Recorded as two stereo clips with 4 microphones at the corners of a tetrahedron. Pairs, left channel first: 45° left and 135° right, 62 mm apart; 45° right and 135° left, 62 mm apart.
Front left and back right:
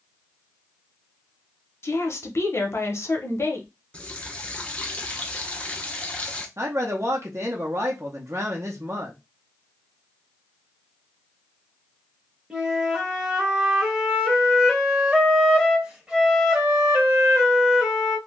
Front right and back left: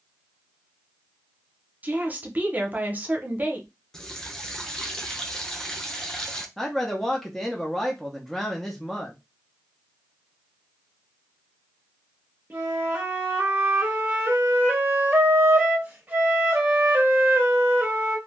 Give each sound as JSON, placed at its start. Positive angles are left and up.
{"t": 1.8, "sound": "a woman speaking", "azimuth_deg": 75, "distance_m": 0.8}
{"t": 3.9, "sound": "a running tap", "azimuth_deg": 20, "distance_m": 0.6}
{"t": 6.6, "sound": "a man speaking", "azimuth_deg": -130, "distance_m": 0.6}
{"t": 12.5, "sound": "a flute", "azimuth_deg": 165, "distance_m": 0.9}